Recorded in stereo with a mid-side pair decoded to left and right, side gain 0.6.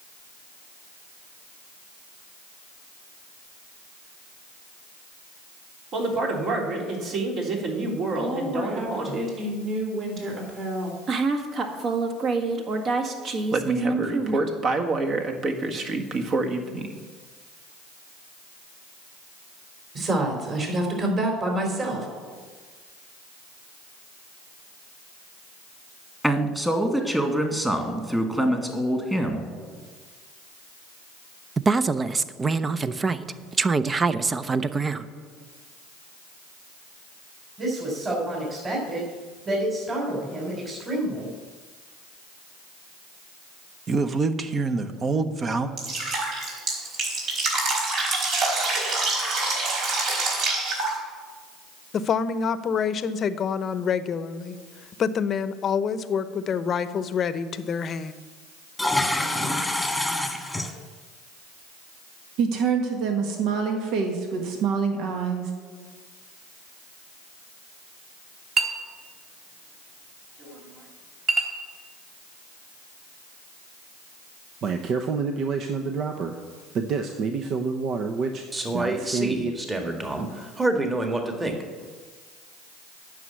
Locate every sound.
5.9 s a man speaking: 55° right, 3.5 m
8.2 s a woman speaking: 45° right, 3.5 m
11.1 s a woman speaking: 45° right, 1.9 m
13.5 s a man speaking: 45° right, 1.7 m
19.9 s a woman speaking: 40° right, 4 m
26.2 s a man speaking: 10° right, 2 m
31.6 s a woman speaking: 25° right, 0.7 m
37.6 s a woman speaking: 25° right, 4 m
43.9 s a man speaking: 35° right, 1.0 m
45.8 s dripping: 60° right, 4.5 m
51.9 s a woman speaking: 40° left, 0.8 m
58.8 s a toilet flushing: 5° left, 1.5 m
62.4 s a woman speaking: 70° right, 1.8 m
68.6 s a clink: 45° right, 4 m
74.6 s a man speaking: 50° right, 0.9 m
78.5 s a man speaking: 15° right, 1.7 m